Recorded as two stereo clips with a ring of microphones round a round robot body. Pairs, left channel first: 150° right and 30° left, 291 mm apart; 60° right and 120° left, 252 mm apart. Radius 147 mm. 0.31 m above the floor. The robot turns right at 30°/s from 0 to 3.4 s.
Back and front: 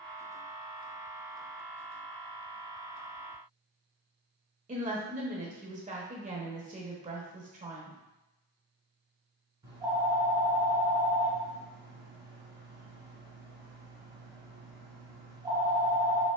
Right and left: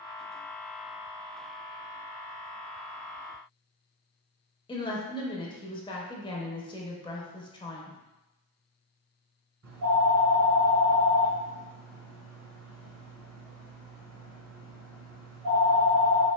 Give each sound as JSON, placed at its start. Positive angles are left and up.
{"t": 4.7, "sound": "a woman speaking", "azimuth_deg": -10, "distance_m": 0.9}
{"t": 9.6, "sound": "a phone ringing", "azimuth_deg": 110, "distance_m": 1.5}